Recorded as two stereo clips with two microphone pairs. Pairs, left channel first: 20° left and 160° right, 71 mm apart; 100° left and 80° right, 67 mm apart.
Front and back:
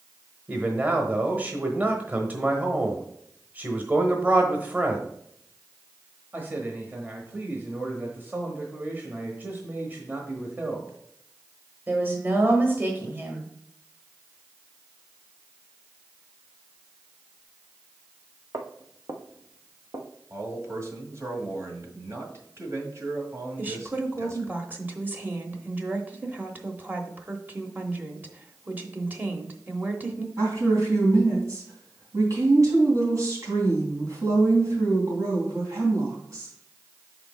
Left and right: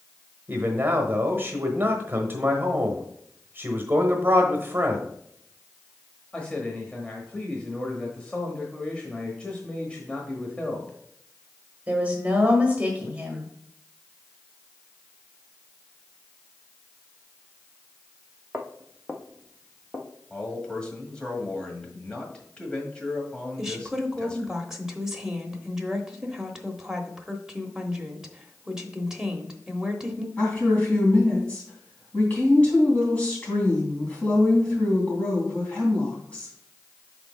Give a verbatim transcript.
Even now, though, she would not come to my home. She was going abroad with friends. I said anything I please in order that the solemn declaration I had just made should not be withheld. There was no mistaking him. All persons are warned not to venture upon this. She put a golden box into his hand and directed him how to apply the perfume unguent which it contained, and where to he... After a few minutes, we came to a little stream flowing through a grove of hemlocks.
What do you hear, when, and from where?
0.5 s a man speaking: 110° right, 1.1 m
6.3 s a man speaking: 160° left, 1.0 m
11.9 s a woman speaking: 130° right, 1.4 m
18.5 s footsteps: 155° right, 1.3 m; by 20.1 s 160° left, 1.8 m
20.3 s a man speaking: 170° left, 1.8 m
23.6 s a woman speaking: 155° right, 0.9 m
30.4 s a woman speaking: 165° left, 3 m